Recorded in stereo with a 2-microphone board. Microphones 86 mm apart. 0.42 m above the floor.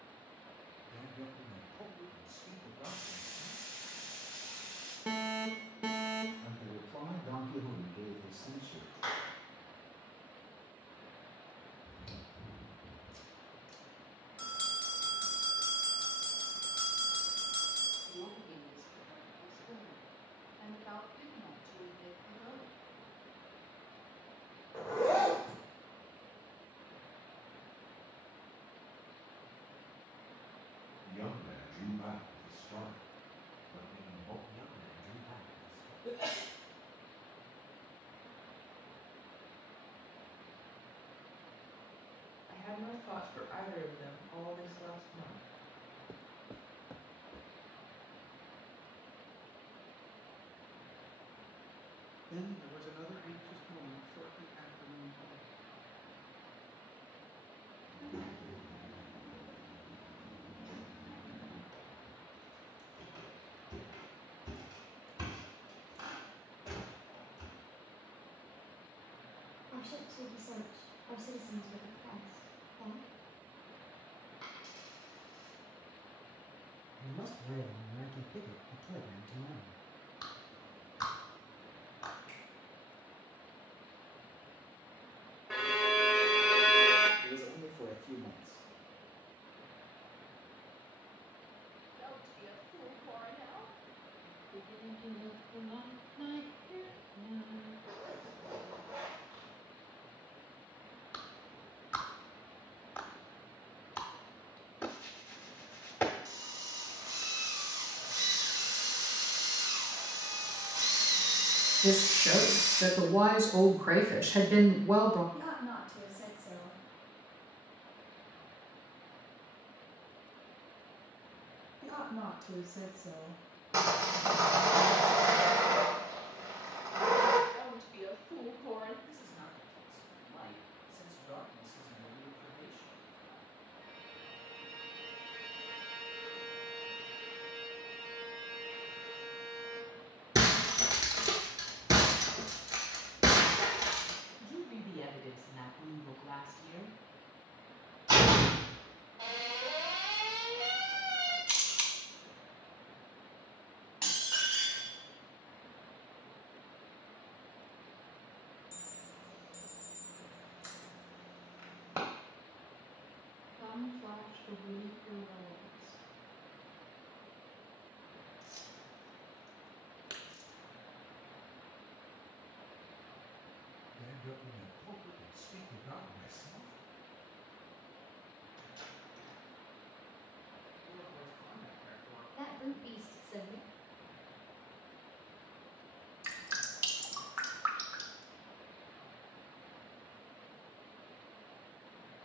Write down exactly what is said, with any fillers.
Daar welkom een potent sweet percussion. And the reply, Don Quixote gave his censure. The Orpheus was born, and thou did not join their ago. The young man drew back with a start. But when the young man drew back with a start. I had no thought for either of them all this last month. Then there was another anxious moment shortly after we went home. Our ships will be searched. Our citizens will be pressed. Then? We must write an American picket a telegram tomorrow. It was only for a few months. Thou'lt be a fool for now. It's beginning to look a lot like Christmas. This showed that the wise old crayfish had been well brought. He ought not to have said so. He ought not to have said so. Don't be a fool, Corin. This is not the place to be light, since darkness is merely a privation of light. Did you read the evidence in that blue book last year? Come flash of witty irrelevance. Stand up in that pulpit and speak about myself? Willibrord's conduct, therefore. That brute beast, said Rick.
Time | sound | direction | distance
0.9 | a man speaking | 5° right (ahead or behind) | 0.9 m
2.8 | frying | 10° left (ahead or behind) | 1.2 m
5.1 | an alarm | 15° right (ahead or behind) | 0.5 m
6.4 | a man speaking | 35° right (ahead or behind) | 1.2 m
8.9 | a clap | 40° left (ahead or behind) | 1.4 m
11.8 | chewing | 10° left (ahead or behind) | 1.2 m
14.4 | a bell | 15° left (ahead or behind) | 1.2 m
18.1 | a woman speaking | 20° left (ahead or behind) | 1.7 m
24.7 | a zipper | 25° left (ahead or behind) | 1.5 m
31.0 | a man speaking | centre (ahead or behind) | 2.5 m
34.5 | a man speaking | 25° right (ahead or behind) | 0.9 m
36.0 | a sneeze | 30° left (ahead or behind) | 2 m
42.5 | a woman speaking | 25° left (ahead or behind) | 1.3 m
46.1 | footsteps | 45° right (ahead or behind) | 0.5 m
52.3 | a man speaking | 10° right (ahead or behind) | 0.9 m
57.9 | a child speaking | 5° right (ahead or behind) | 2 m
61.7 | a squeak | 45° right (ahead or behind) | 1.8 m
66.7 | a gunshot | centre (ahead or behind) | 0.8 m
69.7 | a woman speaking | 30° right (ahead or behind) | 1.7 m
74.4 | a dropped coin | 5° left (ahead or behind) | 1.9 m
77.0 | a man speaking | 20° left (ahead or behind) | 1.1 m
80.2 | a clap | 50° left (ahead or behind) | 1.1 m
82.3 | a finger snap | 20° left (ahead or behind) | 2.5 m
85.5 | a violin | centre (ahead or behind) | 0.5 m
87.2 | a man speaking | 20° right (ahead or behind) | 0.8 m
92.0 | a woman speaking | 15° right (ahead or behind) | 1.1 m
94.2 | singing | 5° right (ahead or behind) | 1.0 m
97.8 | a zipper | 30° right (ahead or behind) | 1.3 m
101.1 | a clap | 20° left (ahead or behind) | 0.7 m
106.2 | a drill | 45° right (ahead or behind) | 0.7 m
111.8 | a woman speaking | 30° right (ahead or behind) | 0.9 m
115.3 | a woman speaking | 10° right (ahead or behind) | 2.5 m
121.8 | a woman speaking | 50° right (ahead or behind) | 1.6 m
123.7 | sawing | 35° right (ahead or behind) | 0.7 m
127.5 | a woman speaking | centre (ahead or behind) | 0.8 m
129.1 | a man speaking | 40° left (ahead or behind) | 2 m
133.8 | a violin | 10° left (ahead or behind) | 1.2 m
140.3 | breaking glass | 50° right (ahead or behind) | 0.9 m
144.4 | a woman speaking | 20° left (ahead or behind) | 1.2 m
148.1 | a door slam | 50° right (ahead or behind) | 1.9 m
151.5 | a camera shutter | 15° right (ahead or behind) | 0.7 m
154.0 | dishes clattering | 10° left (ahead or behind) | 1.5 m
158.7 | an alarm | 30° right (ahead or behind) | 1.1 m
163.6 | a woman speaking | 25° right (ahead or behind) | 1.7 m
168.4 | keys jangling | 45° right (ahead or behind) | 0.7 m
170.1 | tapping | 50° right (ahead or behind) | 0.7 m
174.0 | a man speaking | 20° left (ahead or behind) | 1.4 m
178.6 | tape being pulled | 75° right (ahead or behind) | 1.6 m
180.8 | a man speaking | 10° right (ahead or behind) | 3 m
182.3 | a woman speaking | 30° left (ahead or behind) | 1.0 m
186.2 | dripping | 25° right (ahead or behind) | 0.6 m